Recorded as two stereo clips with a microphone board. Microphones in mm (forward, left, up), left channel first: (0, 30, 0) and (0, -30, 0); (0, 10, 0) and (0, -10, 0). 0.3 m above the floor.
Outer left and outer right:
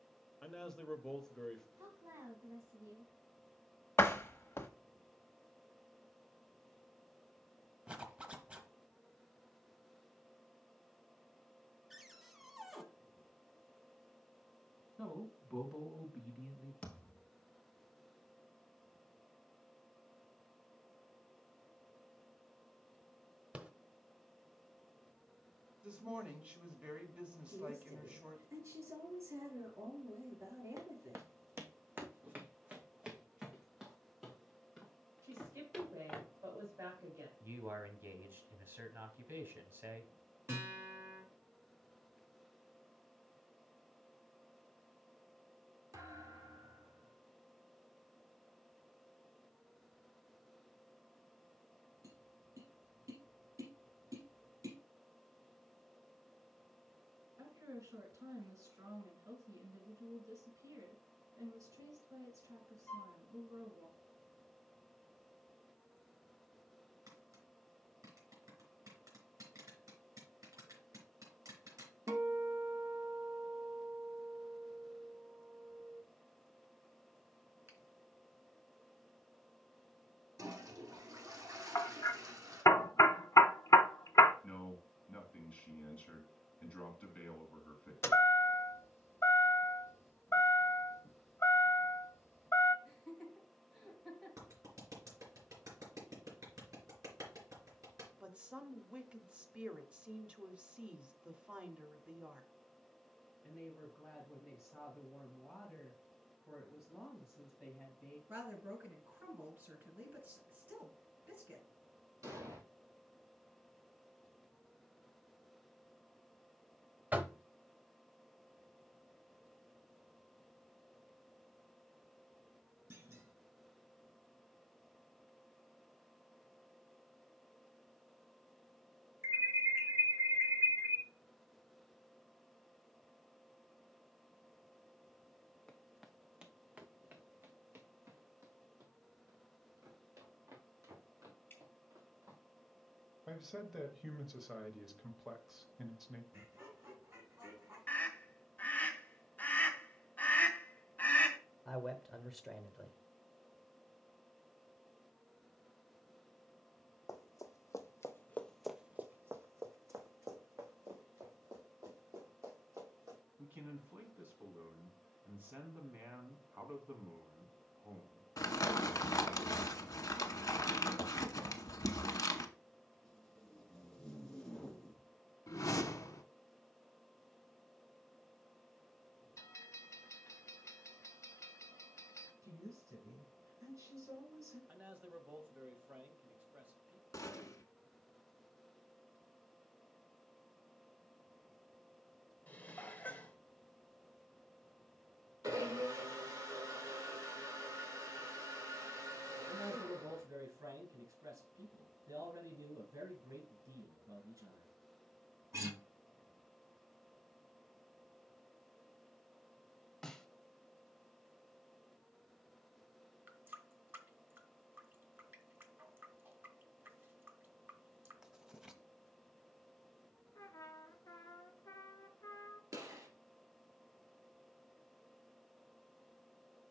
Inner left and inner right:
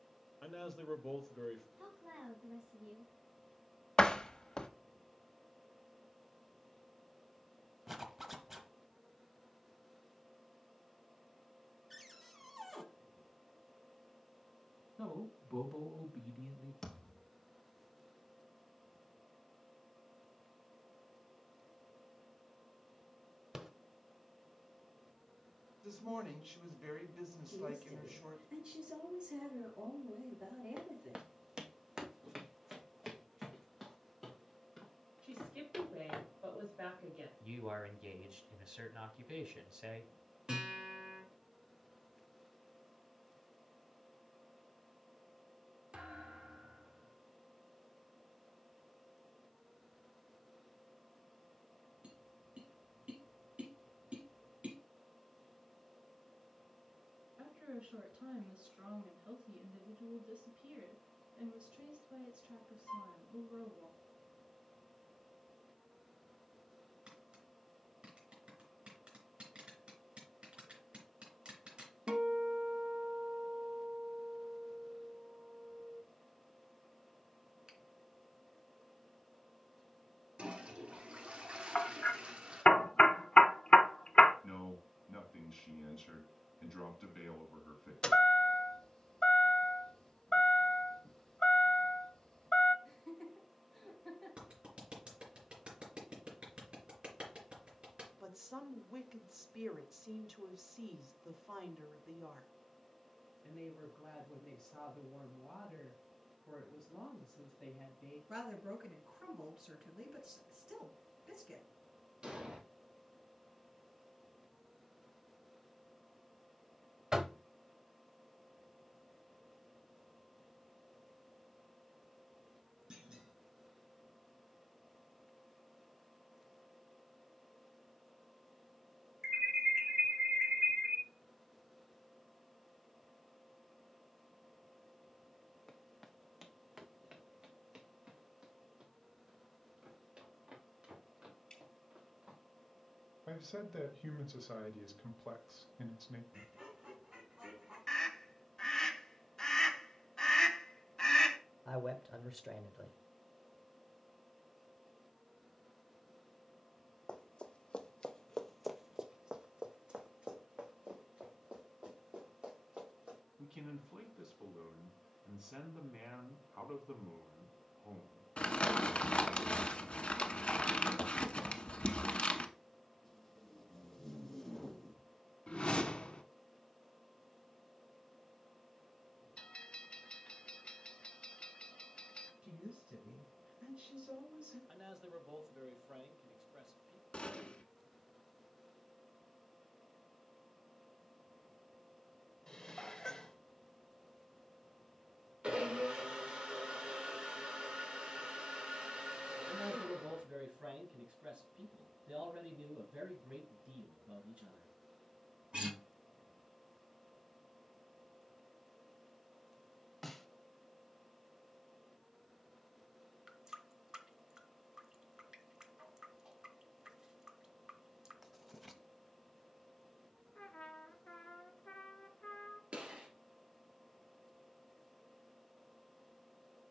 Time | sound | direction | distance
0.4 | a man speaking | 10° left (ahead or behind) | 0.8 m
1.8 | a woman speaking | 60° right (ahead or behind) | 2 m
4.0 | a door slam | 45° left (ahead or behind) | 0.9 m
7.9 | a zipper | 20° right (ahead or behind) | 0.9 m
11.9 | a cupboard door | 5° right (ahead or behind) | 1.0 m
15.0 | a man speaking | 10° right (ahead or behind) | 2.5 m
16.8 | a thud | 20° left (ahead or behind) | 1.5 m
23.5 | a rattle | 25° right (ahead or behind) | 0.9 m
25.8 | a woman speaking | 20° right (ahead or behind) | 1.7 m
27.5 | a woman speaking | 60° right (ahead or behind) | 5 m
30.8 | footsteps | 70° right (ahead or behind) | 1.0 m
35.2 | a woman speaking | 55° right (ahead or behind) | 2.5 m
37.4 | a man speaking | 40° right (ahead or behind) | 1.5 m
40.5 | a guitar | 50° right (ahead or behind) | 4 m
45.9 | a thud | 85° right | 2 m
52.0 | tapping | 75° right (ahead or behind) | 3 m
57.4 | a woman speaking | 75° right (ahead or behind) | 4 m
62.9 | a flute | 25° left (ahead or behind) | 1.1 m
67.1 | tapping | 75° right (ahead or behind) | 3.5 m
72.1 | a guitar | 55° right (ahead or behind) | 1.0 m
77.7 | a finger snap | 45° right (ahead or behind) | 1.5 m
80.4 | a toilet flushing | 85° right | 1.5 m
81.8 | hammering | 70° left (ahead or behind) | 0.7 m
84.4 | a man speaking | 20° left (ahead or behind) | 3 m
88.0 | a chime | 45° left (ahead or behind) | 0.7 m
92.8 | laughter | 5° right (ahead or behind) | 2.5 m
94.4 | a clap | 70° right (ahead or behind) | 4 m
98.2 | a woman speaking | 20° right (ahead or behind) | 0.9 m
103.4 | a woman speaking | 5° right (ahead or behind) | 1.7 m
108.3 | a woman speaking | 35° right (ahead or behind) | 3.5 m
112.2 | an explosion | 65° right (ahead or behind) | 2.5 m
117.1 | knocking | 30° right (ahead or behind) | 0.9 m
122.9 | a clunk | 45° right (ahead or behind) | 2 m
129.2 | an alarm | 45° right (ahead or behind) | 3 m
135.7 | footsteps | 15° left (ahead or behind) | 0.8 m
141.5 | dripping | 40° left (ahead or behind) | 2.0 m
143.3 | a man speaking | 5° right (ahead or behind) | 1.0 m
146.3 | laughter | 50° right (ahead or behind) | 3 m
147.9 | a scream | 30° left (ahead or behind) | 1.3 m
151.7 | a man speaking | centre (ahead or behind) | 0.9 m
157.1 | running footsteps | 75° left (ahead or behind) | 1.3 m
163.4 | a man speaking | 35° right (ahead or behind) | 2 m
168.4 | crumpling | 80° left | 0.8 m
173.1 | tape being pulled | 10° left (ahead or behind) | 1.9 m
175.5 | a whoosh | 70° left (ahead or behind) | 0.6 m
179.4 | a bell | 60° left (ahead or behind) | 0.9 m
182.4 | a woman speaking | 75° right (ahead or behind) | 4 m
184.7 | a man speaking | 30° right (ahead or behind) | 1.2 m
187.1 | a gunshot | 75° left (ahead or behind) | 1.0 m
192.5 | dishes clattering | 30° left (ahead or behind) | 0.9 m
195.4 | a blender | 90° right | 2 m
199.5 | a man speaking | 75° right (ahead or behind) | 3.5 m
205.5 | a guitar | 60° right (ahead or behind) | 5 m
210.0 | a snare drum | 10° left (ahead or behind) | 0.6 m
213.3 | a running tap | 35° right (ahead or behind) | 0.9 m
218.2 | writing | 10° right (ahead or behind) | 0.9 m
220.3 | a trumpet | 65° left (ahead or behind) | 0.7 m
222.7 | a gunshot | 75° right (ahead or behind) | 2 m